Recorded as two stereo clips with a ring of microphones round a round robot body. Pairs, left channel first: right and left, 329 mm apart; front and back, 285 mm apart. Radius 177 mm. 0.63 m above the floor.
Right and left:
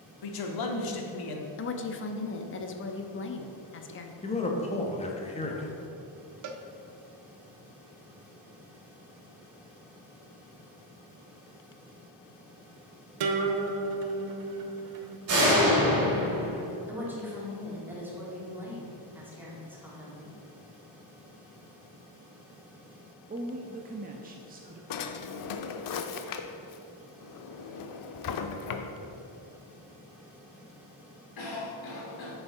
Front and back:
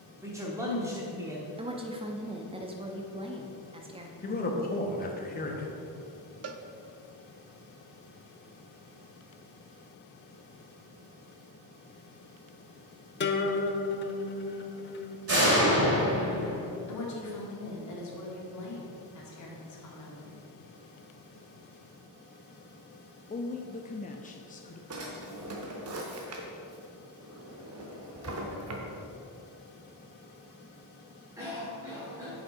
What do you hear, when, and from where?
0.2 s a man speaking: 100° right, 1.3 m
1.6 s a woman speaking: 120° right, 0.8 m
4.2 s a man speaking: 30° right, 1.1 m
6.4 s a cowbell: 135° left, 0.6 m
13.2 s a guitar: 55° left, 0.7 m
15.3 s a door slam: 135° left, 2.5 m
16.9 s a woman speaking: 5° left, 2 m
23.3 s a woman speaking: 45° left, 0.6 m
24.9 s a drawer: 130° right, 0.6 m
31.4 s a cough: 100° right, 3 m